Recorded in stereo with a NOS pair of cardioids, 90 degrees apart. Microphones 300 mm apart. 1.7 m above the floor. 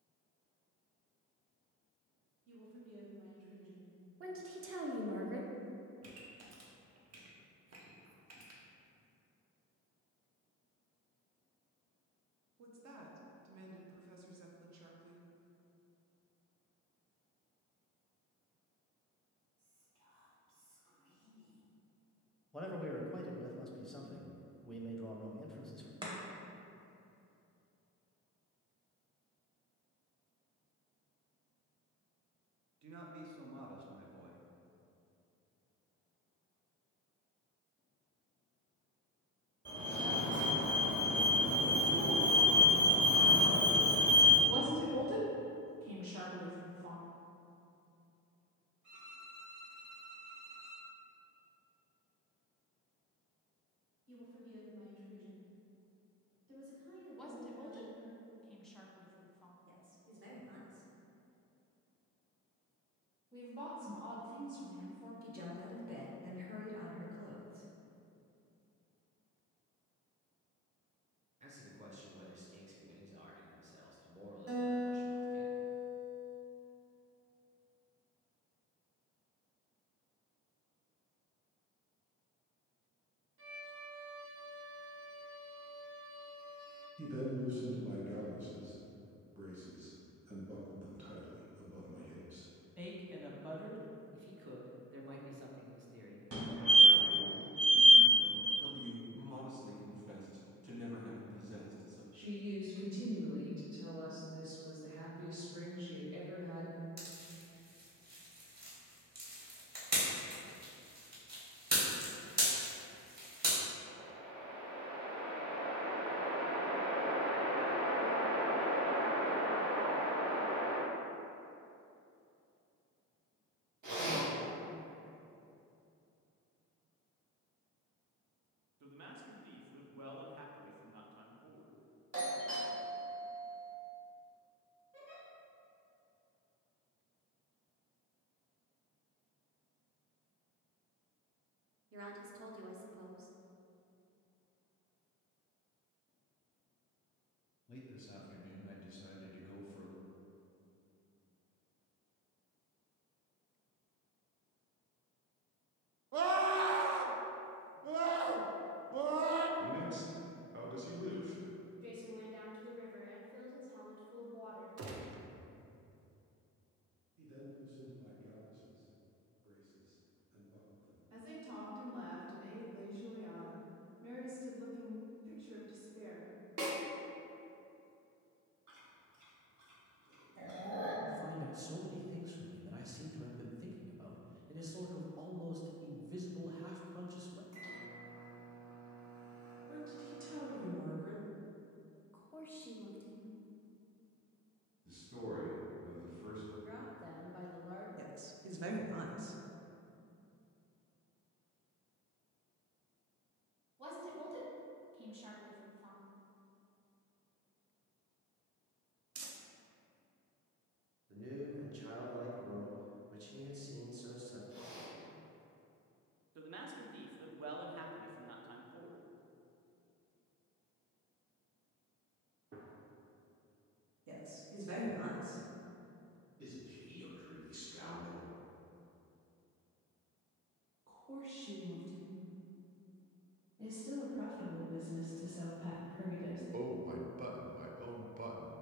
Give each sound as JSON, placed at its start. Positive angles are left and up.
{"t": 2.5, "sound": "a woman speaking", "azimuth_deg": -55, "distance_m": 1.1}
{"t": 4.2, "sound": "a woman speaking", "azimuth_deg": -45, "distance_m": 0.7}
{"t": 6.0, "sound": "a pop", "azimuth_deg": -55, "distance_m": 0.7}
{"t": 12.6, "sound": "a woman speaking", "azimuth_deg": -60, "distance_m": 0.7}
{"t": 19.6, "sound": "whispering", "azimuth_deg": -60, "distance_m": 1.5}
{"t": 22.5, "sound": "a man speaking", "azimuth_deg": 0, "distance_m": 0.6}
{"t": 26.0, "sound": "chopping", "azimuth_deg": -15, "distance_m": 0.8}
{"t": 32.8, "sound": "a man speaking", "azimuth_deg": -65, "distance_m": 0.7}
{"t": 39.6, "sound": "a fire alarm", "azimuth_deg": -35, "distance_m": 1.4}
{"t": 44.5, "sound": "a woman speaking", "azimuth_deg": -45, "distance_m": 0.6}
{"t": 48.8, "sound": "a violin", "azimuth_deg": -65, "distance_m": 1.3}
{"t": 54.1, "sound": "a woman speaking", "azimuth_deg": -55, "distance_m": 1.6}
{"t": 57.2, "sound": "a woman speaking", "azimuth_deg": 0, "distance_m": 0.7}
{"t": 59.7, "sound": "a woman speaking", "azimuth_deg": -40, "distance_m": 0.8}
{"t": 63.3, "sound": "a woman speaking", "azimuth_deg": -15, "distance_m": 0.9}
{"t": 65.2, "sound": "a woman speaking", "azimuth_deg": -30, "distance_m": 0.8}
{"t": 71.4, "sound": "a man speaking", "azimuth_deg": -20, "distance_m": 0.6}
{"t": 74.5, "sound": "a guitar", "azimuth_deg": -45, "distance_m": 1.3}
{"t": 83.4, "sound": "a violin", "azimuth_deg": -40, "distance_m": 0.6}
{"t": 87.0, "sound": "a man speaking", "azimuth_deg": -20, "distance_m": 1.6}
{"t": 92.8, "sound": "a woman speaking", "azimuth_deg": -5, "distance_m": 0.8}
{"t": 94.1, "sound": "a man speaking", "azimuth_deg": -40, "distance_m": 0.6}
{"t": 96.3, "sound": "a fire alarm", "azimuth_deg": -50, "distance_m": 1.7}
{"t": 98.6, "sound": "a man speaking", "azimuth_deg": -25, "distance_m": 1.5}
{"t": 102.1, "sound": "a woman speaking", "azimuth_deg": -55, "distance_m": 1.0}
{"t": 107.0, "sound": "a pop", "azimuth_deg": -30, "distance_m": 1.4}
{"t": 113.9, "sound": "a whoosh", "azimuth_deg": -65, "distance_m": 0.9}
{"t": 123.8, "sound": "a zipper", "azimuth_deg": -70, "distance_m": 1.3}
{"t": 128.8, "sound": "a man speaking", "azimuth_deg": -65, "distance_m": 0.7}
{"t": 132.1, "sound": "a doorbell", "azimuth_deg": -40, "distance_m": 1.6}
{"t": 134.9, "sound": "a giggle", "azimuth_deg": -20, "distance_m": 1.7}
{"t": 141.9, "sound": "a woman speaking", "azimuth_deg": -45, "distance_m": 0.7}
{"t": 147.7, "sound": "a man speaking", "azimuth_deg": 30, "distance_m": 0.5}
{"t": 156.1, "sound": "a scream", "azimuth_deg": -60, "distance_m": 0.5}
{"t": 159.6, "sound": "a man speaking", "azimuth_deg": -40, "distance_m": 0.9}
{"t": 161.8, "sound": "a woman speaking", "azimuth_deg": -20, "distance_m": 1.5}
{"t": 164.8, "sound": "a gunshot", "azimuth_deg": -50, "distance_m": 0.5}
{"t": 167.2, "sound": "a man speaking", "azimuth_deg": -65, "distance_m": 1.0}
{"t": 171.1, "sound": "a woman speaking", "azimuth_deg": -55, "distance_m": 1.4}
{"t": 176.6, "sound": "a snare drum", "azimuth_deg": -50, "distance_m": 1.0}
{"t": 178.7, "sound": "chewing", "azimuth_deg": -65, "distance_m": 1.0}
{"t": 181.0, "sound": "a man speaking", "azimuth_deg": -10, "distance_m": 0.6}
{"t": 187.5, "sound": "a microwave", "azimuth_deg": -15, "distance_m": 1.0}
{"t": 189.7, "sound": "a woman speaking", "azimuth_deg": -25, "distance_m": 1.3}
{"t": 192.1, "sound": "a woman speaking", "azimuth_deg": 5, "distance_m": 0.6}
{"t": 194.8, "sound": "a man speaking", "azimuth_deg": -25, "distance_m": 1.5}
{"t": 196.7, "sound": "a woman speaking", "azimuth_deg": 0, "distance_m": 0.6}
{"t": 198.0, "sound": "a woman speaking", "azimuth_deg": -50, "distance_m": 0.5}
{"t": 203.8, "sound": "a woman speaking", "azimuth_deg": -20, "distance_m": 1.1}
{"t": 209.2, "sound": "crumpling", "azimuth_deg": -50, "distance_m": 0.5}
{"t": 211.1, "sound": "a man speaking", "azimuth_deg": -50, "distance_m": 0.9}
{"t": 214.5, "sound": "a zipper", "azimuth_deg": -45, "distance_m": 1.3}
{"t": 216.3, "sound": "a man speaking", "azimuth_deg": -55, "distance_m": 0.6}
{"t": 222.5, "sound": "a gunshot", "azimuth_deg": -40, "distance_m": 0.6}
{"t": 224.1, "sound": "a woman speaking", "azimuth_deg": -70, "distance_m": 1.2}
{"t": 226.4, "sound": "a man speaking", "azimuth_deg": -60, "distance_m": 1.7}
{"t": 230.9, "sound": "a woman speaking", "azimuth_deg": -20, "distance_m": 0.8}
{"t": 233.6, "sound": "a woman speaking", "azimuth_deg": -10, "distance_m": 0.8}
{"t": 236.5, "sound": "a man speaking", "azimuth_deg": -25, "distance_m": 0.5}